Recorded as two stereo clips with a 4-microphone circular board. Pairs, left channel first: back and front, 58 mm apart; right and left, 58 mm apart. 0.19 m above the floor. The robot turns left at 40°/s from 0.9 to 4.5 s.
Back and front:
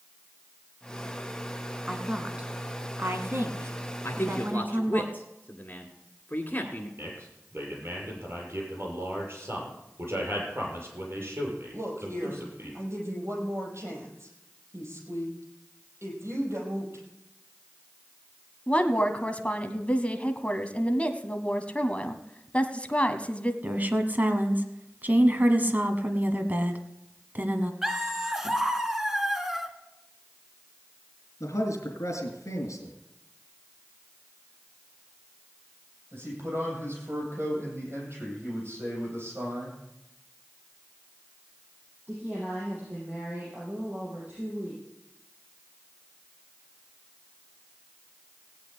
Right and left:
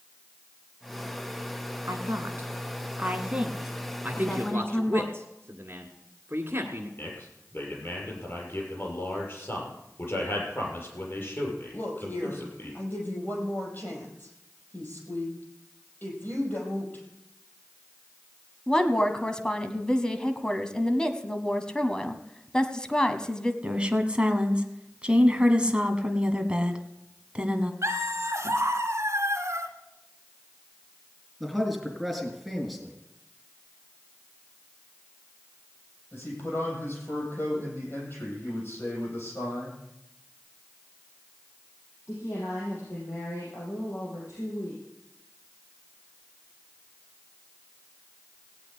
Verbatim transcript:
I'm not. I think. I think you've lost your wits, said the man, for you can't be... Next, they demanded that I give them a large sum, which I had promised when they showed me. Look here, I give you one more chance, he squeaked. If you don't... One war correspondent who visited headquarters in the midst of the war's turmoil thus describes his visit. There was a short silence. Jane heard a sob from the other bed, then another. The hunt is progressing famously. As he put on his fur coat in the entry, he would say with a sigh, Dickie and I have been married a little over two weeks.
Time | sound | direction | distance
1.9 | a woman speaking | 80° left | 1.8 m
4.0 | a man speaking | 150° left | 1.7 m
7.0 | a man speaking | 45° right | 6 m
11.7 | a woman speaking | 35° right | 5.5 m
18.7 | a woman speaking | 150° right | 1.1 m
23.6 | a woman speaking | 30° left | 1.3 m
27.8 | laughter | 80° left | 1.8 m
31.4 | a man speaking | straight behind | 3.5 m
36.1 | a man speaking | 45° right | 8 m
42.1 | a woman speaking | 60° right | 6 m